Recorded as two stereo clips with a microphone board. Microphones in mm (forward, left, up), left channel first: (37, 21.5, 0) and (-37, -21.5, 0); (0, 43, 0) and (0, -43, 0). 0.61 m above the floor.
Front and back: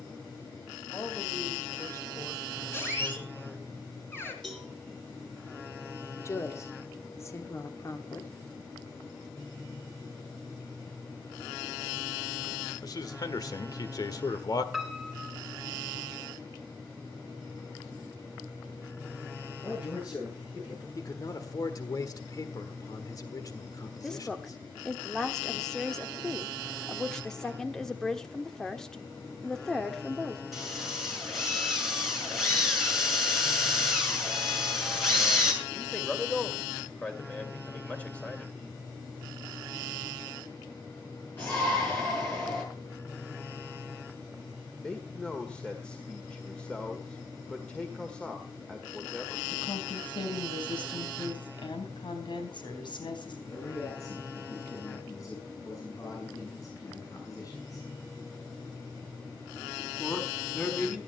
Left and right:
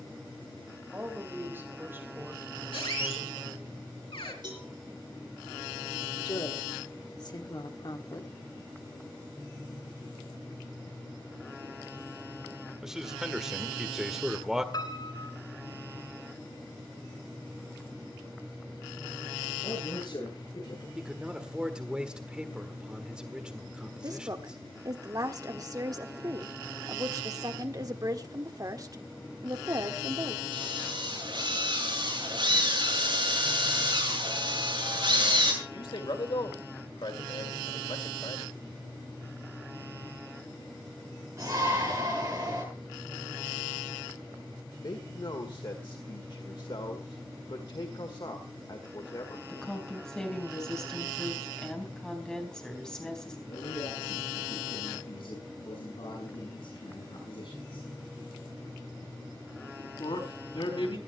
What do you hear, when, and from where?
0.9 s a woman speaking: 25° right, 3 m
2.7 s a squeak: 90° left, 2.5 m
4.4 s a cowbell: 55° right, 7.5 m
6.2 s a woman speaking: 75° left, 1.5 m
12.8 s a man speaking: 5° right, 1.6 m
14.7 s a piano: 120° left, 3 m
19.6 s a man speaking: 65° left, 9.5 m
20.9 s a man speaking: 10° right, 1.4 m
24.0 s a woman speaking: 55° right, 1.4 m
30.5 s a drill: 65° right, 7 m
35.6 s a man speaking: 105° left, 2 m
41.4 s a shout: 35° right, 7.5 m
44.8 s a man speaking: 105° left, 1.7 m
49.5 s a woman speaking: 10° left, 4 m
53.5 s a man speaking: 75° left, 6.5 m
60.0 s a man speaking: 90° left, 4.5 m